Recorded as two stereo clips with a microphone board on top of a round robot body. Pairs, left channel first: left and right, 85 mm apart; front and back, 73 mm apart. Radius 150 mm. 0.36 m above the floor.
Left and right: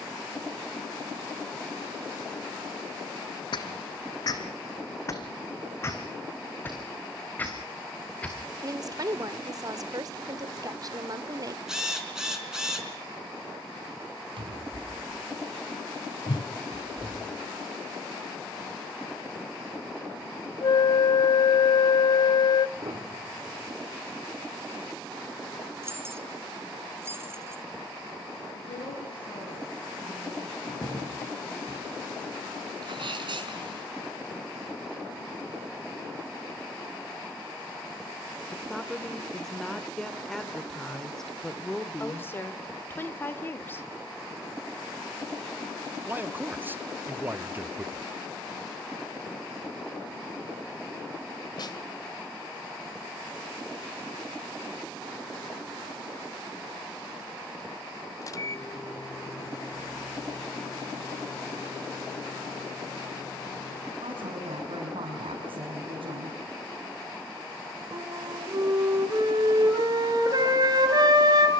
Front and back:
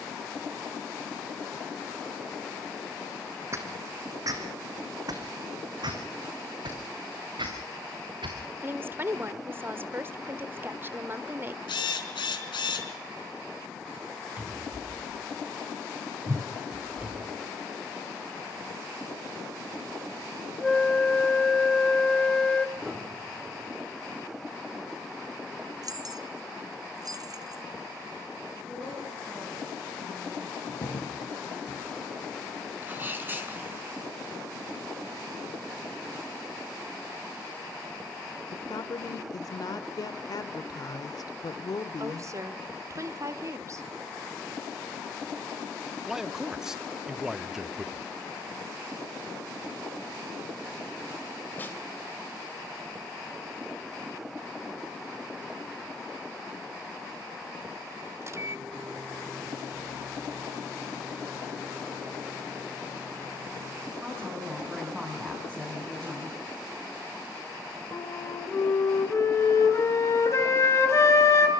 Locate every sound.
3.5 s footsteps: 125° left, 1.9 m; by 8.4 s 165° left, 4 m
8.6 s a woman speaking: 125° right, 1.4 m
11.7 s a drill: 10° right, 4 m
14.4 s a cupboard door: 110° right, 5 m
16.3 s a whoosh: 125° left, 1.6 m
20.6 s a flute: 80° left, 0.6 m
22.8 s a piano: 95° right, 2.0 m
25.8 s keys jangling: 150° right, 1.3 m
28.6 s a woman speaking: 90° left, 9 m
30.7 s a crack: 25° left, 4.5 m
32.8 s a sneeze: 115° right, 6 m
38.5 s a woman speaking: 5° left, 1.5 m
42.0 s a woman speaking: 145° left, 1.7 m
46.1 s a man speaking: 110° right, 0.9 m
51.6 s a snare drum: 60° left, 3 m
58.2 s a microwave: 130° left, 1.0 m
64.0 s a woman speaking: 100° right, 5 m
67.9 s a flute: 50° right, 4 m